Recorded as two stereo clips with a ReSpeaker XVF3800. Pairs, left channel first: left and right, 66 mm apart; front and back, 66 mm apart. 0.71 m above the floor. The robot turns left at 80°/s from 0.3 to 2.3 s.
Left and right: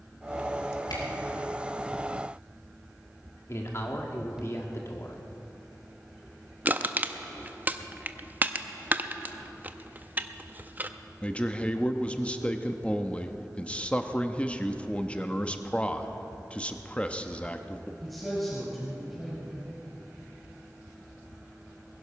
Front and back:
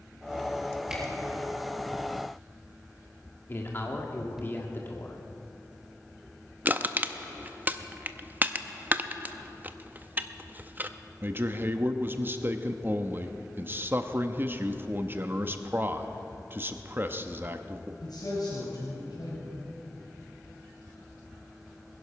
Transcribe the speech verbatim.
In an hour, it will be at the door. Major Hayward was mistaken only in suffering his youthful and generous pride to suppress his active work. It says so, too.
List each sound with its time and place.
0.9 s a camera shutter: 105° left, 4.5 m; by 1.0 s 95° left, 4.5 m
3.5 s a man speaking: 50° left, 1.4 m
6.7 s crushing: 130° right, 0.6 m
11.2 s a man speaking: 150° left, 0.7 m
18.0 s a man speaking: straight ahead, 5 m